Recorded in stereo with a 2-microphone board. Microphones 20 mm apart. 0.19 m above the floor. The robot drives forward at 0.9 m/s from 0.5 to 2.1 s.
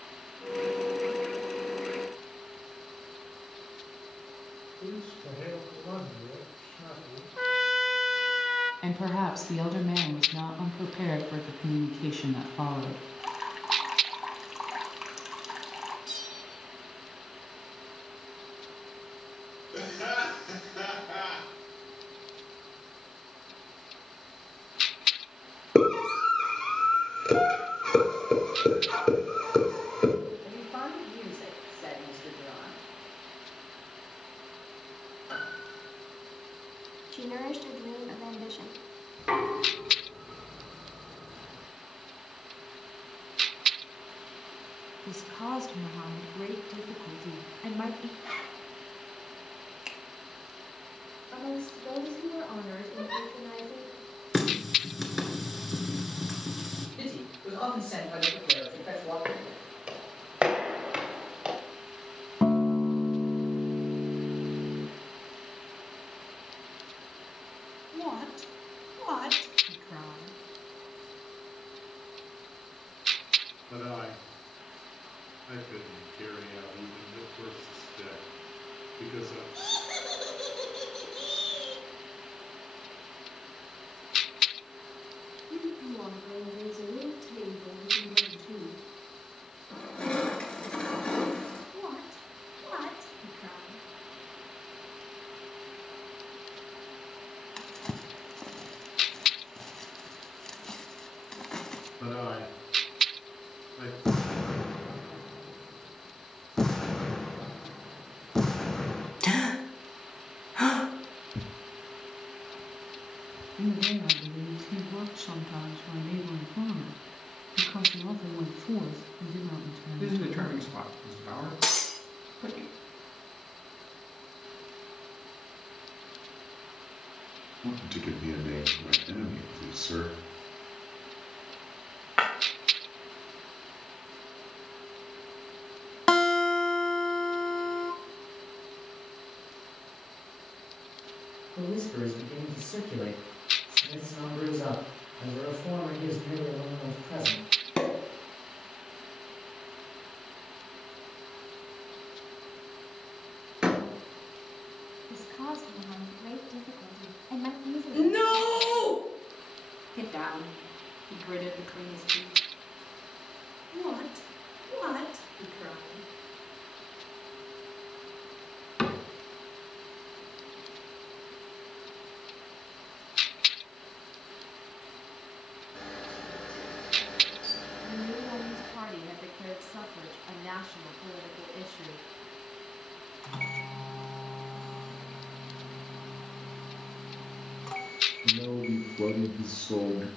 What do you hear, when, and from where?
4.8 s a man speaking: 50° left (ahead or behind), 5 m
7.4 s a trumpet: 15° right (ahead or behind), 0.5 m
8.8 s a woman speaking: 10° left (ahead or behind), 1.0 m
13.2 s dripping: 15° right (ahead or behind), 1.1 m
16.1 s a bell: 5° right (ahead or behind), 4.5 m
19.7 s laughter: 20° left (ahead or behind), 5 m
25.8 s a scream: 30° left (ahead or behind), 3.5 m
30.4 s a woman speaking: 70° left (ahead or behind), 3.5 m
35.3 s a piano: 45° left (ahead or behind), 3 m
37.1 s a woman speaking: 15° right (ahead or behind), 1.1 m
39.2 s knocking: 65° right (ahead or behind), 1.8 m
45.1 s a woman speaking: 10° left (ahead or behind), 1.4 m
48.2 s a zipper: 10° left (ahead or behind), 3 m
49.9 s a finger snap: 25° right (ahead or behind), 0.9 m
51.3 s a woman speaking: 55° left (ahead or behind), 3.5 m
53.0 s a giggle: 55° left (ahead or behind), 6 m
54.3 s a running tap: centre (ahead or behind), 1.6 m
57.0 s a man speaking: 45° left (ahead or behind), 6 m
59.2 s footsteps: 65° right (ahead or behind), 1.9 m; by 61.5 s 45° right (ahead or behind), 3.5 m
62.4 s a guitar: 25° left (ahead or behind), 0.7 m
67.9 s a woman speaking: 15° right (ahead or behind), 1.2 m
73.7 s a man speaking: 5° left (ahead or behind), 3 m
79.5 s laughter: 30° left (ahead or behind), 3 m
85.5 s a woman speaking: 5° left (ahead or behind), 2 m
89.7 s crushing: 65° left (ahead or behind), 2.5 m
91.7 s a woman speaking: 25° right (ahead or behind), 1.4 m
97.6 s a drawer: 25° left (ahead or behind), 0.5 m
102.0 s a man speaking: 55° left (ahead or behind), 2.5 m
104.0 s an explosion: 20° left (ahead or behind), 1.9 m
109.2 s a gasp: 40° left (ahead or behind), 1.5 m
111.3 s tearing paper: 65° left (ahead or behind), 0.9 m
113.6 s a woman speaking: 20° right (ahead or behind), 1.5 m
120.0 s a man speaking: 15° right (ahead or behind), 2.5 m
121.6 s breaking glass: 25° left (ahead or behind), 3.5 m
127.6 s a man speaking: 30° right (ahead or behind), 3 m
132.2 s breaking glass: 10° left (ahead or behind), 3 m
136.1 s a guitar: 35° left (ahead or behind), 0.8 m
141.6 s a man speaking: 65° left (ahead or behind), 4 m
147.8 s a pop: 40° left (ahead or behind), 1.4 m
153.6 s a door slam: 40° right (ahead or behind), 2.5 m
155.1 s a woman speaking: 15° left (ahead or behind), 1.0 m
157.9 s a shout: 70° left (ahead or behind), 4.5 m
159.9 s a woman speaking: 35° left (ahead or behind), 2 m
163.7 s a woman speaking: 35° right (ahead or behind), 3.5 m
168.8 s a cupboard door: 35° left (ahead or behind), 1.0 m
175.8 s a camera shutter: 60° left (ahead or behind), 5.5 m
177.8 s a woman speaking: 30° right (ahead or behind), 1.4 m
183.2 s a microwave: 30° left (ahead or behind), 1.0 m
188.2 s a man speaking: 60° left (ahead or behind), 3 m